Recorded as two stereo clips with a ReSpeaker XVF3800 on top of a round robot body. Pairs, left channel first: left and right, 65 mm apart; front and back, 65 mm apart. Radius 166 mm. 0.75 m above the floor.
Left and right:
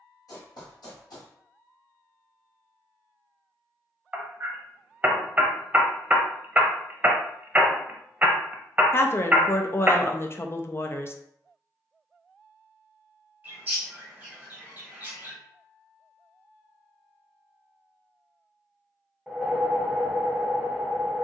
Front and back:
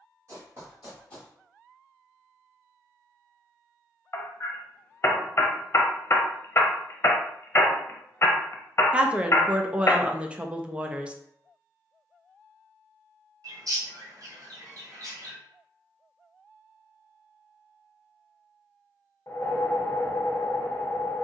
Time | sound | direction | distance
0.3 | running footsteps | 130° left | 1.5 m
4.1 | hammering | 30° right | 0.9 m
8.9 | a woman speaking | 115° left | 0.7 m
13.4 | a bird | 155° right | 1.7 m
19.3 | a whoosh | 10° right | 1.0 m